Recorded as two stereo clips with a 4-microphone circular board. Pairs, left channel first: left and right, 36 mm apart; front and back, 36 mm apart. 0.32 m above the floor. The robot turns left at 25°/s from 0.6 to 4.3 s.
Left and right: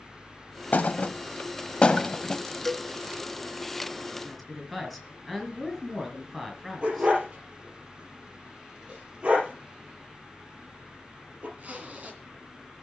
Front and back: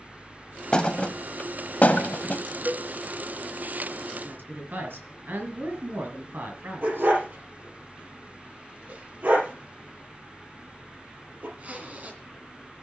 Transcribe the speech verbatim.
That's good advice, and worth more than five francs.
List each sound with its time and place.
0.7 s a thud: 65° left, 0.8 m; by 2.4 s 20° left, 0.8 m
2.6 s a cowbell: 120° right, 5.5 m; by 2.9 s 125° right, 5.5 m
4.2 s a woman speaking: 175° right, 4 m
6.8 s a dog barking: 145° right, 3 m
11.6 s a zipper: 135° right, 2.5 m